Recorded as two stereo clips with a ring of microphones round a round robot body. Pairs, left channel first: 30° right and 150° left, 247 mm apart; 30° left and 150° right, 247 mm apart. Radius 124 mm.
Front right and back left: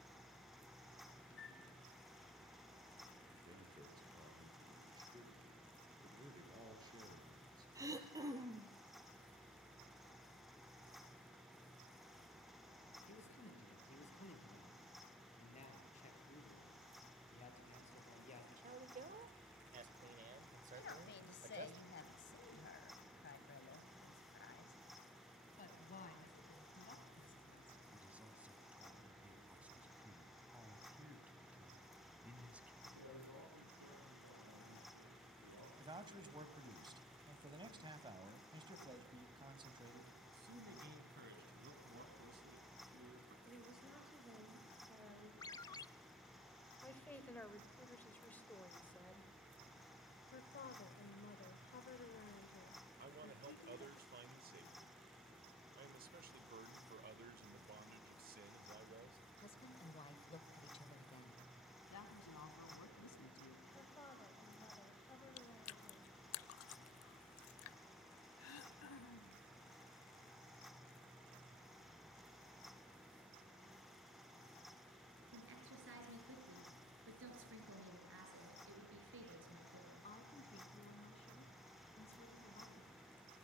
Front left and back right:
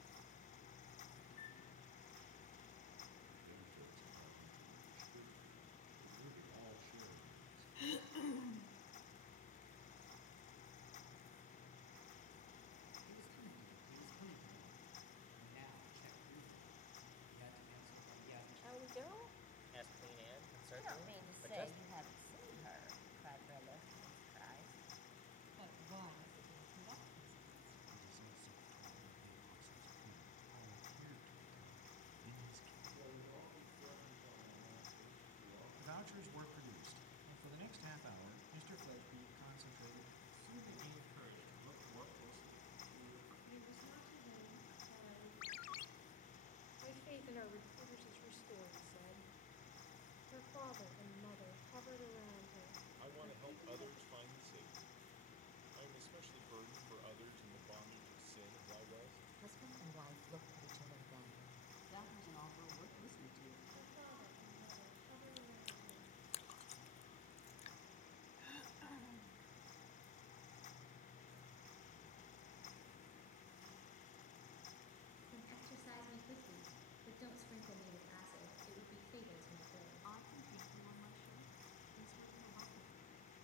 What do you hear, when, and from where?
1.3 s a microwave: 15° left, 3.5 m
3.3 s a man speaking: 135° right, 5.5 m
7.8 s throat clearing: 70° left, 2.0 m
13.1 s a man speaking: 35° left, 6 m
18.6 s a man speaking: 120° left, 1.1 m
20.7 s a woman speaking: 65° right, 2.5 m
25.6 s a woman speaking: 85° right, 3 m
27.9 s a man speaking: 125° right, 2 m
32.8 s a man speaking: 160° left, 9 m
35.8 s a man speaking: 140° right, 1.9 m
40.2 s a man speaking: 160° right, 3 m
43.5 s a woman speaking: 60° left, 6.5 m
45.4 s a ringtone: 45° left, 0.6 m
46.8 s a woman speaking: 45° left, 1.5 m
50.3 s a woman speaking: 35° right, 1.0 m
53.0 s a man speaking: 160° left, 0.9 m
59.4 s a woman speaking: 80° right, 1.4 m
61.9 s a woman speaking: 40° right, 3 m
63.7 s a woman speaking: 105° right, 2 m
65.4 s chewing: 30° right, 0.5 m
68.4 s throat clearing: 55° right, 1.3 m
75.3 s a woman speaking: 110° left, 5.5 m
80.0 s a woman speaking: 35° left, 3.5 m